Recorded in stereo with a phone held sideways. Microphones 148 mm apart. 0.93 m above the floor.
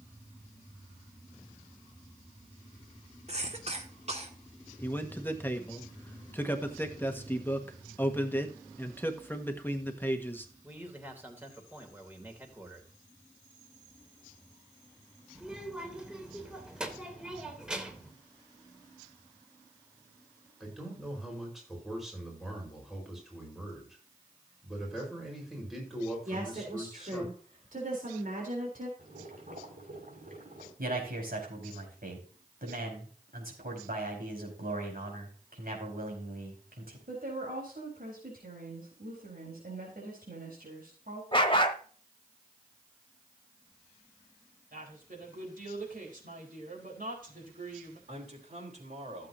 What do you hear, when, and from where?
3.3 s a cough: 45° right (ahead or behind), 2 m
4.8 s a man speaking: 15° left (ahead or behind), 1.4 m
10.6 s a man speaking: 15° right (ahead or behind), 3 m
15.3 s a child speaking: 5° right (ahead or behind), 3 m
20.6 s a man speaking: centre (ahead or behind), 4.5 m
26.2 s a woman speaking: 65° right (ahead or behind), 3.5 m
29.0 s boiling: 65° right (ahead or behind), 6 m
30.8 s a man speaking: 85° right, 5 m
37.1 s a woman speaking: 80° right, 4.5 m
41.3 s a dog barking: 35° left (ahead or behind), 1.1 m
44.7 s a woman speaking: 70° right (ahead or behind), 4.5 m
48.1 s a man speaking: 50° right (ahead or behind), 4 m